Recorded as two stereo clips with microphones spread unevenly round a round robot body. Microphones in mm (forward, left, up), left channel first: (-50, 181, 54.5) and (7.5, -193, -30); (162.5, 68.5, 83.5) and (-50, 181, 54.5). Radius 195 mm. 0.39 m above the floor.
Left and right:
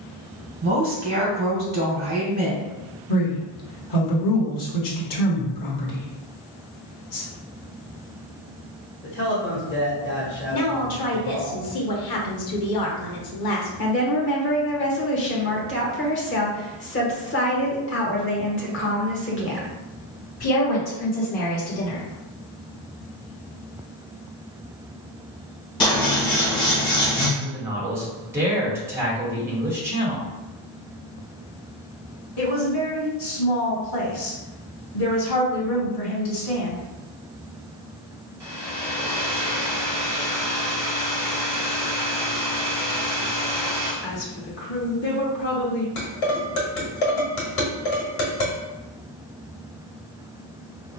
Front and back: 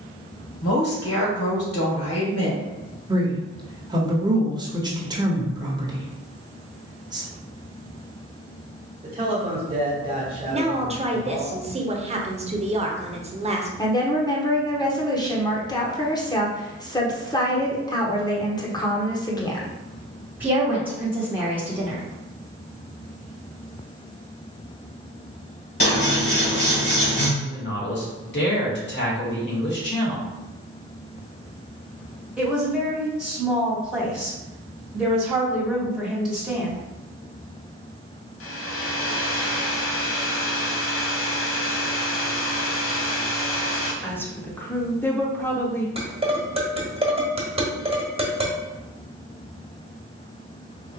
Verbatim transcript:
Most scarecrows don't, I admit. Free of the rules which determine property. The telephone's dead, Dot shouted. Now I'll try this and see what happens to the Ark on its last... And then, remembering the resolution marked out for herself, subsided outwardly into calmness again. Pierre went to Princess Mary's to dinner. The Nautilus dared to tackle the English Channel. It was a very small place. There was hardly room for him to stand. As for the crew, they were probably...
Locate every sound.
0.6 s a woman speaking: 25° right, 2.0 m
3.1 s a man speaking: 100° left, 1.5 m
9.0 s a man speaking: 150° left, 1.4 m
10.5 s a woman speaking: 110° left, 1.1 m
13.8 s a woman speaking: 45° left, 1.3 m
20.4 s a woman speaking: 95° left, 1.3 m
25.8 s scissors: 20° left, 2.0 m
27.4 s a man speaking: 15° right, 1.8 m
32.4 s a woman speaking: 70° left, 2 m
38.4 s a hair dryer: straight ahead, 1.0 m
44.0 s a woman speaking: 60° left, 1.0 m
46.0 s dishes clattering: 90° left, 1.7 m